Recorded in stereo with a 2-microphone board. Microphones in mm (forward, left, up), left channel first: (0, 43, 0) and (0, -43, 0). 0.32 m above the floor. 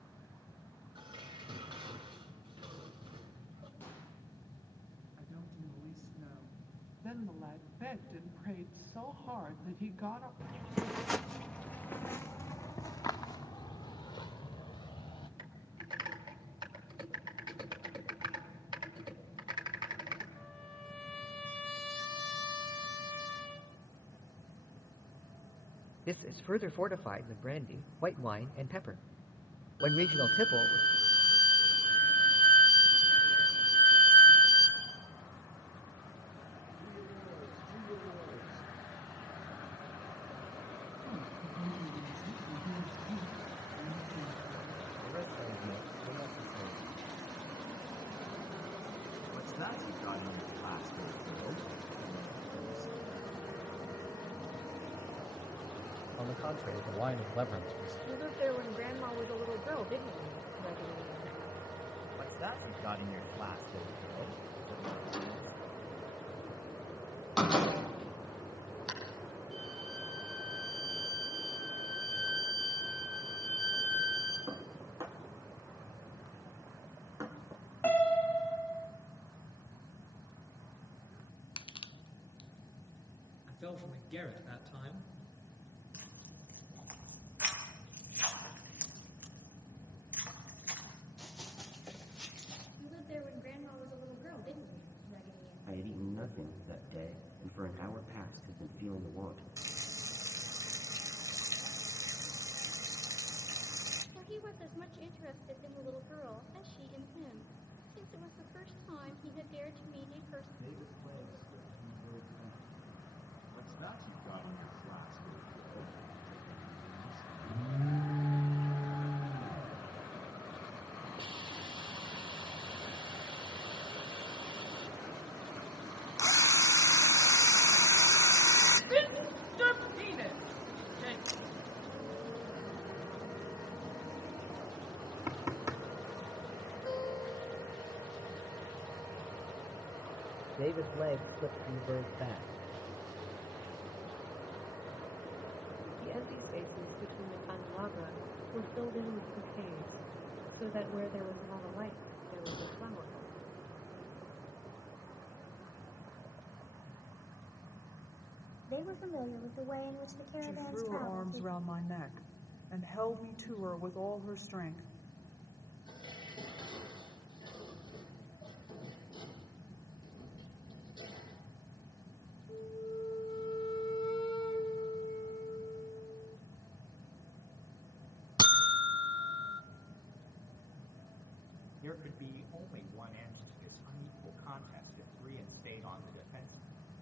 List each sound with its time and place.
0.9 s dishes clattering: 70° right (ahead or behind), 2.5 m
3.8 s a gunshot: 25° left (ahead or behind), 7.5 m
5.2 s a man speaking: 40° right (ahead or behind), 3 m
7.0 s a woman speaking: 20° right (ahead or behind), 2 m
10.4 s footsteps: 15° right (ahead or behind), 1.3 m; by 15.3 s 75° left (ahead or behind), 2.5 m
15.4 s typing on a keyboard: 60° right (ahead or behind), 2.5 m
20.4 s a trumpet: 15° right (ahead or behind), 7 m
26.1 s a man speaking: 15° left (ahead or behind), 0.8 m
29.8 s a violin: 60° left (ahead or behind), 4.5 m
36.8 s a man speaking: 50° left (ahead or behind), 8.5 m
41.0 s a woman speaking: 40° right (ahead or behind), 8 m
45.0 s a man speaking: 30° right (ahead or behind), 1.2 m
49.3 s a man speaking: 35° left (ahead or behind), 4 m
56.2 s a man speaking: 5° left (ahead or behind), 1.6 m
58.1 s a woman speaking: 15° right (ahead or behind), 0.9 m
62.1 s a man speaking: 30° right (ahead or behind), 1.1 m
64.8 s a door slam: 10° left (ahead or behind), 8.5 m
69.5 s a violin: centre (ahead or behind), 6.5 m
74.5 s dishes clattering: 35° right (ahead or behind), 3 m
77.8 s a piano: 15° left (ahead or behind), 2.5 m
81.6 s crushing: 85° left, 0.6 m
83.5 s a man speaking: centre (ahead or behind), 6 m
85.9 s tearing paper: 20° right (ahead or behind), 5 m
91.2 s running footsteps: centre (ahead or behind), 8 m; by 92.7 s 15° right (ahead or behind), 8 m
92.8 s a woman speaking: 5° left (ahead or behind), 6.5 m
95.7 s a man speaking: 30° right (ahead or behind), 3.5 m
99.6 s a running tap: 40° right (ahead or behind), 1.0 m
104.2 s a woman speaking: 10° right (ahead or behind), 1.2 m
110.6 s a man speaking: 50° right (ahead or behind), 4.5 m
113.5 s a man speaking: 50° left (ahead or behind), 3.5 m
117.4 s an alarm: 50° left (ahead or behind), 6 m
121.2 s a hiss: 85° right, 2 m
126.2 s a drill: 40° left (ahead or behind), 1.0 m
128.9 s a shout: 10° right (ahead or behind), 3.5 m
131.2 s a camera shutter: 40° right (ahead or behind), 2.0 m
135.3 s knocking: 35° right (ahead or behind), 2 m
136.8 s a guitar: 45° left (ahead or behind), 5.5 m
140.6 s a man speaking: 20° right (ahead or behind), 0.9 m
146.0 s a woman speaking: 15° right (ahead or behind), 1.5 m
152.5 s a gunshot: 75° left (ahead or behind), 1.0 m
158.7 s a woman speaking: 35° left (ahead or behind), 1.8 m
160.4 s a woman speaking: 35° left (ahead or behind), 1.3 m
165.9 s dishes clattering: 55° left (ahead or behind), 5 m
172.5 s a flute: 80° left, 2 m
178.4 s a buzzer: 55° right (ahead or behind), 0.8 m
181.8 s a man speaking: 25° right (ahead or behind), 3 m